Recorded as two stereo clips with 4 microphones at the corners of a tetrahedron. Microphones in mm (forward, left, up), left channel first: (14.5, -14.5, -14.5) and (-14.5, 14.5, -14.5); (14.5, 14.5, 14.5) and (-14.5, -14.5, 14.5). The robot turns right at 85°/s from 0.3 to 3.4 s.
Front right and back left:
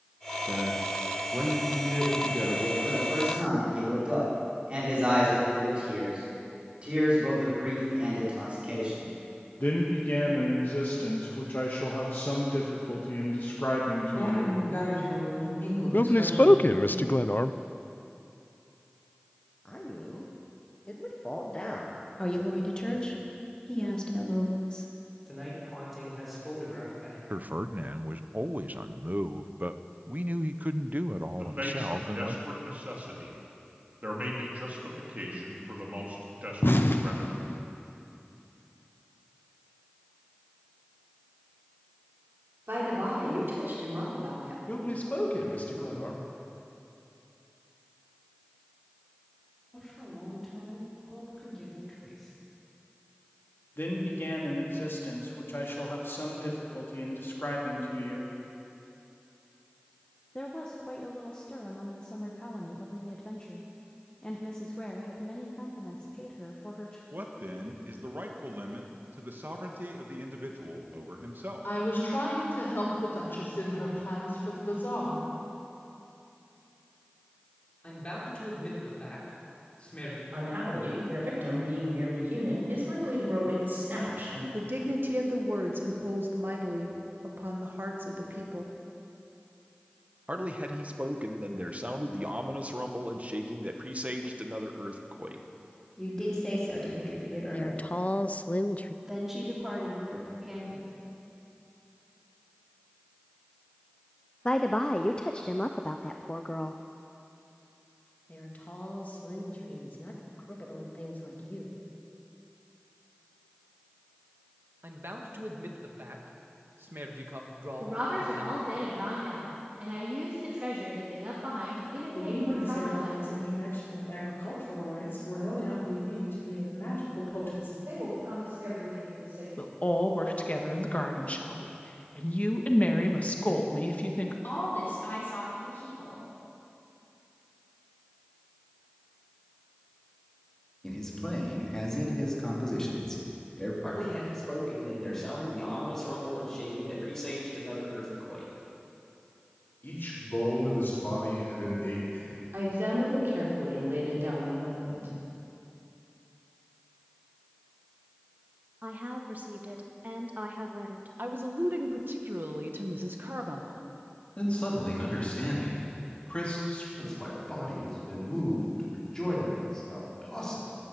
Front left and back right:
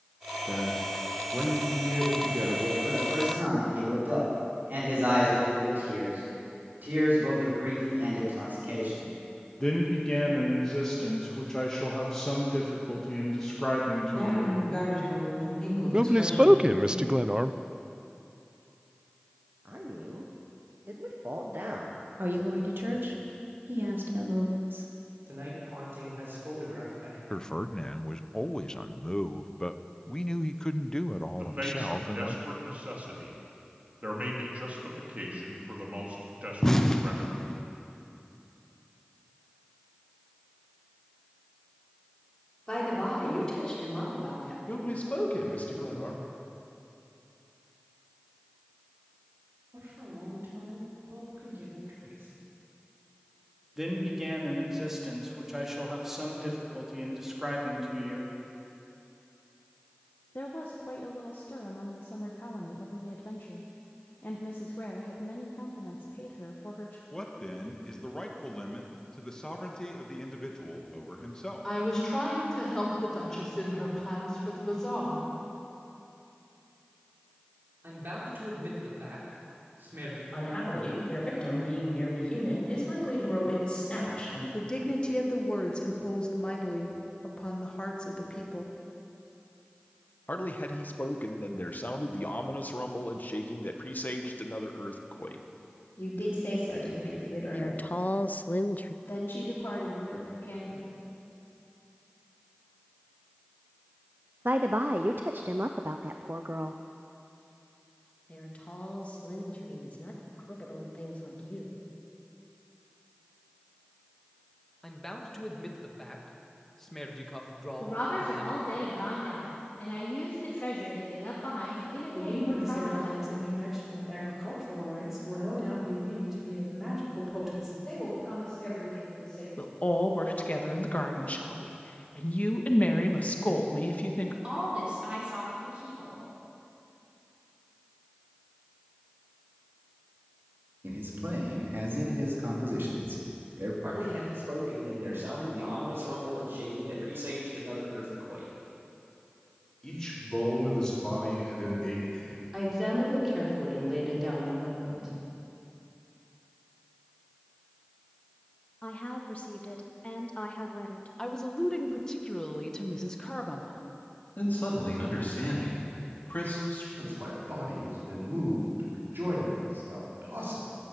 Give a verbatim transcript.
So, when did you go to it for the first time to read the book? And his eyes filled with tears, tears both of grief and intoxication. Then began an existence which I shall have some difficulty in describing to É you. um garoto inglês Lovely falando. spoken, Mister Glenarm. I mean, it would fall down. Are you going to church? He asked at moments. The night Ponting has photographed Sir Pennicott. Ferdinand was always on the move, but we knew he couldn't do it The all face himself of unless. desperate necessity. There may be justification for the most desperate remedy. By the by, you touched him up about that. Lovely spoken, Mister Glenarm. For a long time, Bob could give him Tracy. Then began an existence which I shall have some difficulty in describing to you. There was quite a little stir among the summer colonies of the Adventure, and Missus Ware had many compliments paid her for her. Ch- What, then, is the rightful limit to the sovereignty of the individual over himself? I was trying to help the Duchess in her plans for the bazaar. I'm bound to admit the fact. Smith. Unhappily, your victim, being merely human, is likely to grow a bit snappish and. The dignity of the words imposed mightily upon the hearts of the people. Hardly had he spoken than there sounded the ominous rumble and shaking that presaged another earthquake. You did say so, didn't you, Theodora? Tall, slim tree. Then she departed for her candle. By the by, you touched him up about that poor girl. They're tall, slim trees, not crooked old things like you. I'm bound to admit the fact. Smerdikov drawled. Robbers are all dead and gone now, and I used the treasures they left behind in a way more Materialize a new national and agricultural rights were no doubt believed to be of magical potency. They will promise everything for sale. We'll all work together in the garden, shall we? And you and Mary must scold me if you think all this I saw to the keyhole. In his playing as in his compositions. Every- Hardly had he spoken than there sounded the ominous rumble and shaking that presaged another earthquake. Each bone of his body had an ache. I examined it carefully and laid it down on the quilt. I have received it, and I have read it. I was alluding particularly to Missus Carbuncle. Then suddenly understanding, Frisk's transpired body has been moved to rejoin us. How possible!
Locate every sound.
0.5 s a man speaking: 80° left, 1.7 m; by 2.7 s 90° right, 1.7 m
2.8 s a man speaking: 145° left, 5 m; by 9.0 s 170° right, 5 m
9.6 s a man speaking: 30° right, 1.3 m
14.1 s a woman speaking: 25° right, 5 m
15.9 s a man speaking: 70° right, 0.5 m
19.6 s a man speaking: 110° right, 1.1 m
22.2 s a woman speaking: 115° right, 2.0 m
25.3 s a man speaking: 135° right, 5.5 m
27.3 s a man speaking: 110° left, 0.5 m
31.4 s a man speaking: 175° left, 2.5 m
36.6 s an explosion: 30° right, 0.7 m
42.7 s a woman speaking: 115° left, 4 m
44.7 s a man speaking: straight ahead, 2 m
49.7 s a woman speaking: 135° right, 5 m
53.8 s a man speaking: 55° right, 2.5 m
60.4 s a woman speaking: 15° left, 1.3 m
67.1 s a man speaking: 115° left, 1.3 m
71.6 s a woman speaking: 35° right, 5.5 m
77.8 s a man speaking: 105° right, 4.5 m
80.3 s a woman speaking: 110° left, 6.5 m
84.5 s a woman speaking: 110° left, 1.9 m
90.3 s a man speaking: 85° left, 1.1 m
96.0 s a woman speaking: 30° left, 3 m
97.5 s a woman speaking: 5° left, 0.6 m
99.0 s a woman speaking: 55° left, 2.5 m
104.5 s a woman speaking: 110° right, 0.5 m
108.3 s a woman speaking: 5° right, 2.5 m
114.8 s a man speaking: 125° left, 1.6 m
117.8 s a woman speaking: 90° left, 2.5 m
122.1 s a woman speaking: 55° right, 5 m
127.8 s a woman speaking: 110° left, 6.5 m
129.6 s a woman speaking: straight ahead, 1.4 m
134.4 s a woman speaking: 75° right, 4.5 m
140.8 s a man speaking: 120° right, 3 m
143.8 s a man speaking: 125° right, 5.5 m
149.8 s a man speaking: 30° right, 4.5 m
152.5 s a woman speaking: 145° left, 4 m
158.8 s a woman speaking: 95° left, 1.6 m
161.2 s a woman speaking: 120° left, 1.3 m
164.4 s a man speaking: 10° left, 3 m
167.0 s a man speaking: 120° right, 4.5 m